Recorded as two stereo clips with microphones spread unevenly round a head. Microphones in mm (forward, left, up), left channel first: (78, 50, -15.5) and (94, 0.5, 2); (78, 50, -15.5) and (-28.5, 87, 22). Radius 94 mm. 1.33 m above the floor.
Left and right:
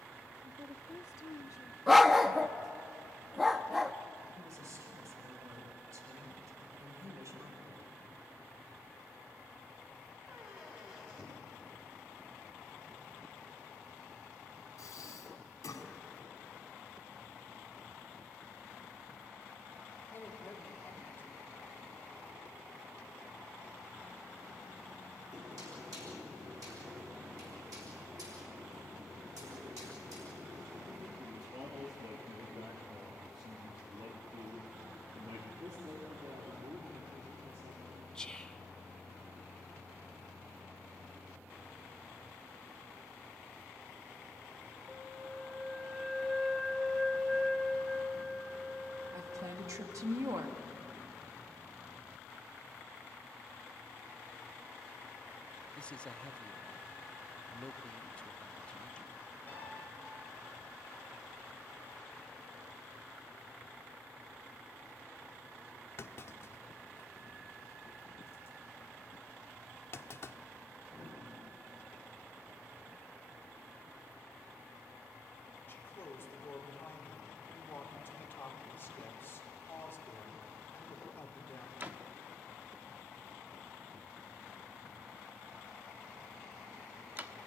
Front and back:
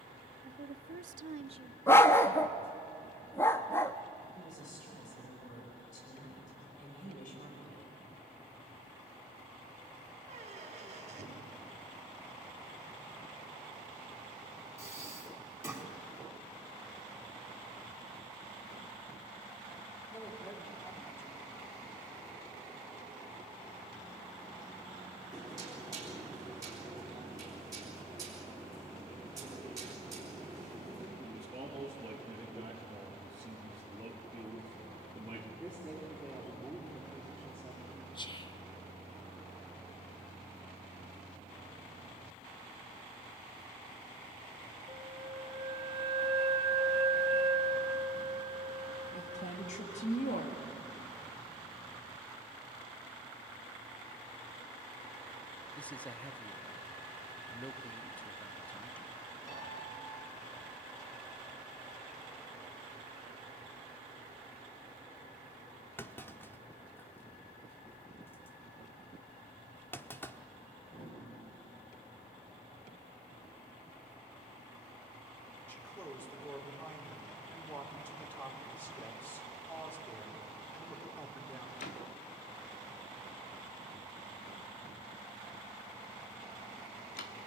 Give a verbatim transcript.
And for the first time, she... It was as soon as everyone turned, and he was running. Trip to New York. This is a heavy one. Nobody needs to remember to do. She closed the door behind her and walked to the top of the steps. Paused there and looked up and down.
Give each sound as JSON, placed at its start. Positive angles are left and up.
{"t": 0.4, "sound": "a woman speaking", "azimuth_deg": -135, "distance_m": 0.8}
{"t": 1.9, "sound": "a dog barking", "azimuth_deg": -110, "distance_m": 0.7}
{"t": 4.3, "sound": "a woman speaking", "azimuth_deg": -60, "distance_m": 5.0}
{"t": 10.3, "sound": "a squeak", "azimuth_deg": -150, "distance_m": 3.5}
{"t": 14.8, "sound": "breathing", "azimuth_deg": 95, "distance_m": 4.0}
{"t": 20.1, "sound": "a woman speaking", "azimuth_deg": 55, "distance_m": 3.0}
{"t": 25.3, "sound": "knocking", "azimuth_deg": -125, "distance_m": 3.0}
{"t": 31.2, "sound": "a man speaking", "azimuth_deg": -125, "distance_m": 2.5}
{"t": 35.6, "sound": "a woman speaking", "azimuth_deg": -105, "distance_m": 4.0}
{"t": 38.1, "sound": "whispering", "azimuth_deg": 30, "distance_m": 2.5}
{"t": 44.9, "sound": "a flute", "azimuth_deg": -155, "distance_m": 0.9}
{"t": 49.1, "sound": "a woman speaking", "azimuth_deg": -55, "distance_m": 2.5}
{"t": 55.8, "sound": "a man speaking", "azimuth_deg": 50, "distance_m": 0.7}
{"t": 59.5, "sound": "a piano", "azimuth_deg": 45, "distance_m": 7.5}
{"t": 66.0, "sound": "a clunk", "azimuth_deg": 65, "distance_m": 1.2}
{"t": 70.9, "sound": "a whoosh", "azimuth_deg": 25, "distance_m": 7.0}
{"t": 75.7, "sound": "a man speaking", "azimuth_deg": 55, "distance_m": 4.5}
{"t": 81.8, "sound": "a door slam", "azimuth_deg": -30, "distance_m": 1.6}